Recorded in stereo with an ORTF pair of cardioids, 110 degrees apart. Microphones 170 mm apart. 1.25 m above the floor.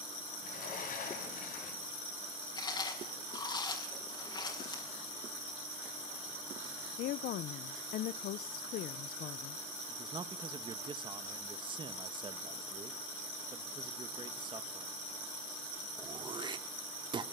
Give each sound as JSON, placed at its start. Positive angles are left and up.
{"t": 0.4, "sound": "a sliding door", "azimuth_deg": 55, "distance_m": 4.5}
{"t": 2.6, "sound": "chewing", "azimuth_deg": 25, "distance_m": 6.5}
{"t": 7.0, "sound": "a woman speaking", "azimuth_deg": 65, "distance_m": 0.5}
{"t": 9.9, "sound": "a man speaking", "azimuth_deg": -30, "distance_m": 1.5}
{"t": 16.0, "sound": "throat clearing", "azimuth_deg": -30, "distance_m": 1.9}